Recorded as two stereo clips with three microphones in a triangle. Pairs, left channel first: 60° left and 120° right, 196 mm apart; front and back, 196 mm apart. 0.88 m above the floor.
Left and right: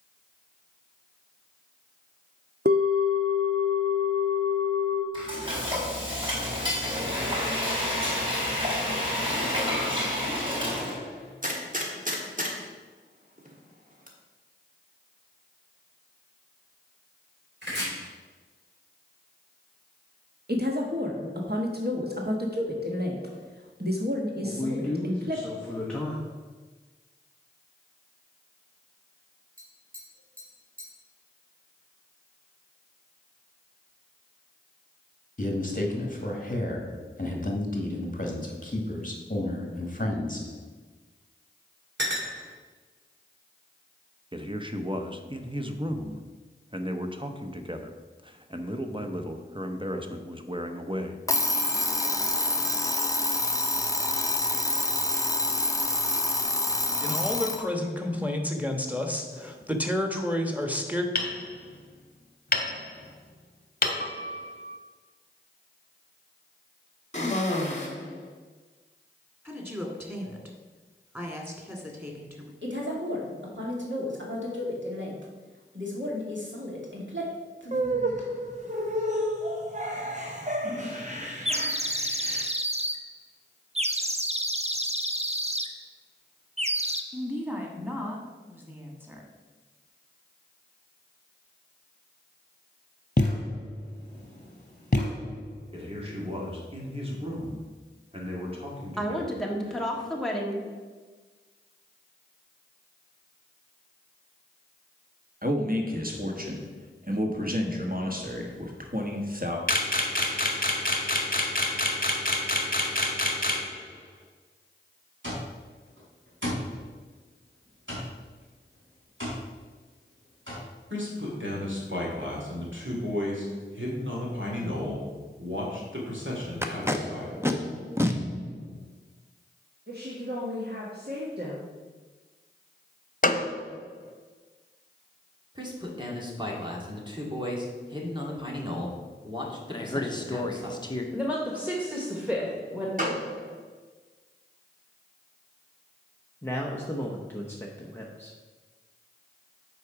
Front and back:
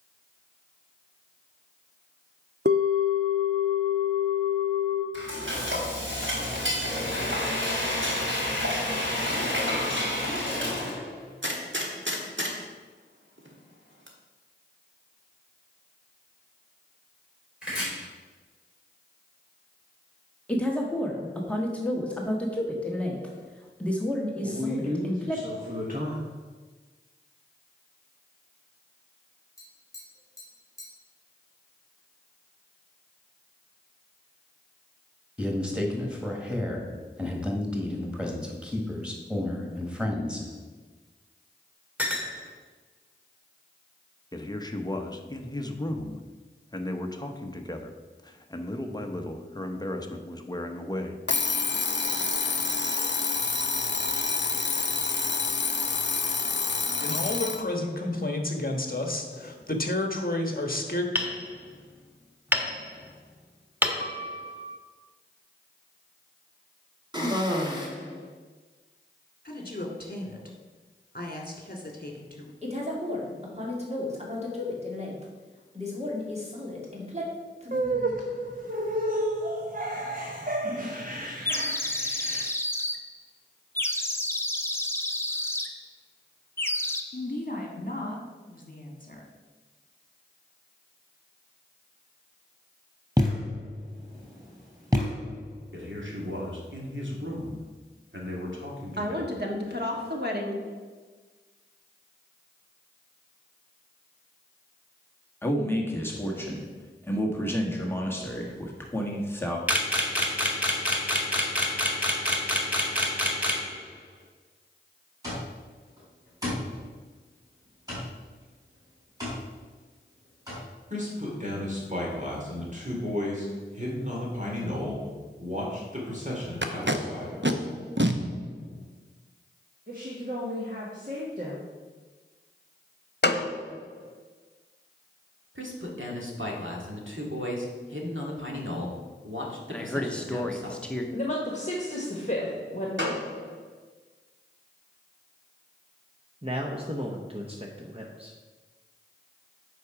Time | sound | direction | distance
2.6 | a bell | 150° right | 1.1 m
5.1 | frying | 175° left | 4 m
11.4 | a gunshot | 165° right | 1.4 m
17.6 | chopping | 95° right | 4.5 m
20.5 | a woman speaking | 85° right | 1.2 m
24.4 | a man speaking | 145° left | 1.2 m
29.6 | tapping | 75° right | 3 m
35.4 | a man speaking | 95° left | 1.8 m
42.0 | a clink | 100° right | 1.5 m
44.3 | a man speaking | 60° right | 0.8 m
51.3 | an alarm clock | 15° right | 0.6 m
57.0 | a man speaking | 35° right | 1.1 m
61.1 | hammering | 100° left | 1.8 m
64.0 | a piano | 25° left | 0.7 m
67.1 | a cough | 110° left | 2 m
69.5 | a woman speaking | 40° right | 2.0 m
72.6 | a woman speaking | 125° right | 2.5 m
77.7 | laughter | 155° right | 0.6 m
81.5 | a bird | 75° right | 0.6 m
87.1 | a woman speaking | 40° right | 1.8 m
93.2 | a thud | 105° left | 3 m
95.7 | a man speaking | straight behind | 2 m
99.0 | a woman speaking | 150° left | 1.5 m
105.4 | a man speaking | 80° right | 1.3 m
109.7 | a camera shutter | 100° left | 1.5 m
115.2 | an alarm clock | 110° right | 4.5 m
120.9 | a man speaking | 130° right | 2 m
126.6 | tape being pulled | 165° left | 0.8 m
129.9 | a woman speaking | 145° right | 1.4 m
133.2 | a gunshot | 20° left | 0.9 m
135.6 | a man speaking | 175° left | 1.8 m
139.7 | a man speaking | 75° left | 0.9 m
141.1 | a woman speaking | 40° right | 1.3 m
143.0 | a gunshot | 165° right | 3.5 m
146.4 | a man speaking | 130° left | 0.8 m